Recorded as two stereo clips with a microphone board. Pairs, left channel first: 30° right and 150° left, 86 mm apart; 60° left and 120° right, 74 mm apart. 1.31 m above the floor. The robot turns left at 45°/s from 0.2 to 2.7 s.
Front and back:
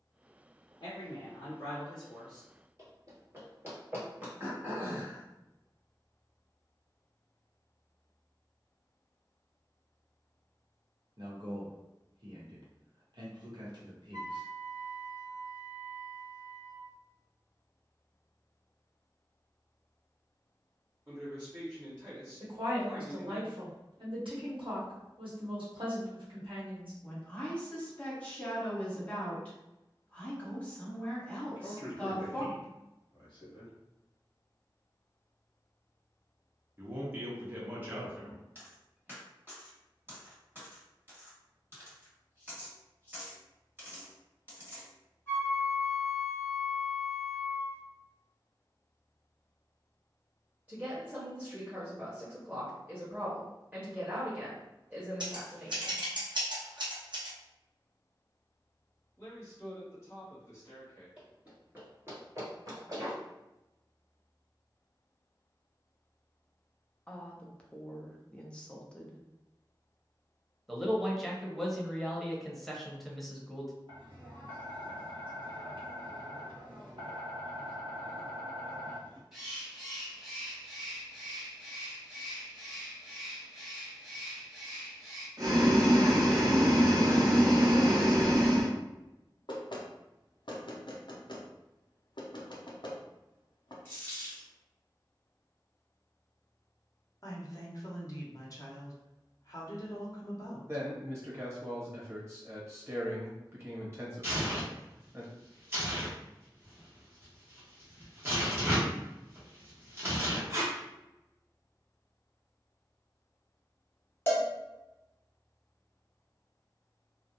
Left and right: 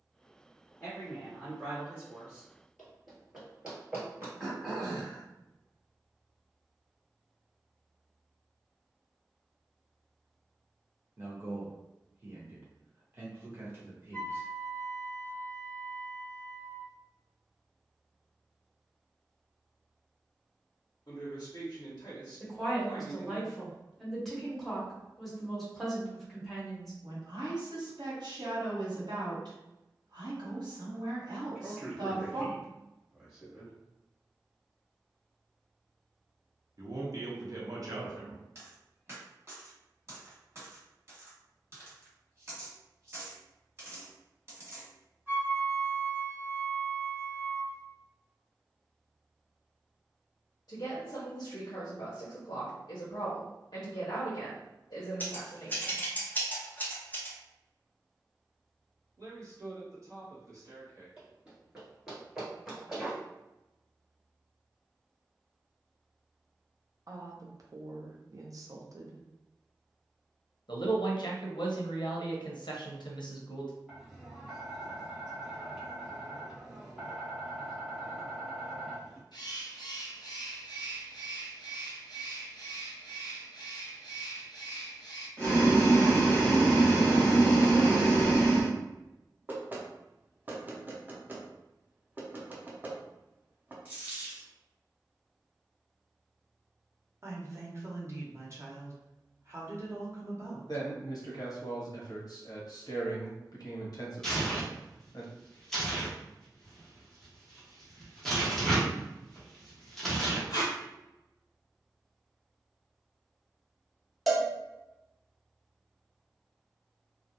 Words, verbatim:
Every man unbridled his horse. Now go, he ended, and look after the pigs. Under Vespasian and Titus, the quiet was delightful, and the ticking clock was the most pleasant of companions. When I suspect Shadow is about, I go somewhere else. Counter's bring the heat, I said. You won't be able to get much out of him. To get in some of the streetcars about six o'clock is a problem, and to get out again is an assassination. Larry stood at the top of the staircase. Ah, the poor, the insulted. The little white jacket was in reality a concession to Missus Gould. I am thankful indeed, my child. How did it all come about? Then Mister Caswell's efforts at staring became intensified. And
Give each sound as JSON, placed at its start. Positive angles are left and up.
{"t": 0.8, "sound": "a man speaking", "azimuth_deg": -10, "distance_m": 0.8}
{"t": 2.8, "sound": "running footsteps", "azimuth_deg": 145, "distance_m": 1.5}
{"t": 4.4, "sound": "throat clearing", "azimuth_deg": 160, "distance_m": 1.3}
{"t": 11.2, "sound": "a man speaking", "azimuth_deg": 180, "distance_m": 0.9}
{"t": 14.1, "sound": "a flute", "azimuth_deg": 125, "distance_m": 0.6}
{"t": 21.1, "sound": "a man speaking", "azimuth_deg": 90, "distance_m": 0.8}
{"t": 22.4, "sound": "a woman speaking", "azimuth_deg": 145, "distance_m": 1.2}
{"t": 27.0, "sound": "a woman speaking", "azimuth_deg": -105, "distance_m": 1.0}
{"t": 31.4, "sound": "a man speaking", "azimuth_deg": -40, "distance_m": 0.8}
{"t": 36.8, "sound": "a man speaking", "azimuth_deg": -145, "distance_m": 0.8}
{"t": 38.5, "sound": "a dropped coin", "azimuth_deg": -155, "distance_m": 1.4}
{"t": 45.3, "sound": "a flute", "azimuth_deg": -85, "distance_m": 1.2}
{"t": 50.7, "sound": "a woman speaking", "azimuth_deg": 80, "distance_m": 0.7}
{"t": 55.2, "sound": "scissors", "azimuth_deg": 125, "distance_m": 0.7}
{"t": 59.2, "sound": "a man speaking", "azimuth_deg": -90, "distance_m": 1.0}
{"t": 61.2, "sound": "running footsteps", "azimuth_deg": -145, "distance_m": 1.3}
{"t": 67.1, "sound": "a woman speaking", "azimuth_deg": -105, "distance_m": 0.5}
{"t": 70.7, "sound": "a man speaking", "azimuth_deg": 60, "distance_m": 0.6}
{"t": 73.9, "sound": "tapping", "azimuth_deg": 155, "distance_m": 1.4}
{"t": 79.3, "sound": "a bird", "azimuth_deg": 65, "distance_m": 0.7}
{"t": 85.4, "sound": "boiling", "azimuth_deg": 135, "distance_m": 1.1}
{"t": 89.5, "sound": "knocking", "azimuth_deg": -60, "distance_m": 0.5}
{"t": 93.8, "sound": "a dropped coin", "azimuth_deg": -80, "distance_m": 1.4}
{"t": 97.2, "sound": "a woman speaking", "azimuth_deg": -75, "distance_m": 0.7}
{"t": 100.7, "sound": "a man speaking", "azimuth_deg": 90, "distance_m": 1.1}
{"t": 104.2, "sound": "tearing paper", "azimuth_deg": 140, "distance_m": 0.9}
{"t": 110.5, "sound": "tape being pulled", "azimuth_deg": 95, "distance_m": 0.9}
{"t": 114.3, "sound": "a cowbell", "azimuth_deg": -40, "distance_m": 0.6}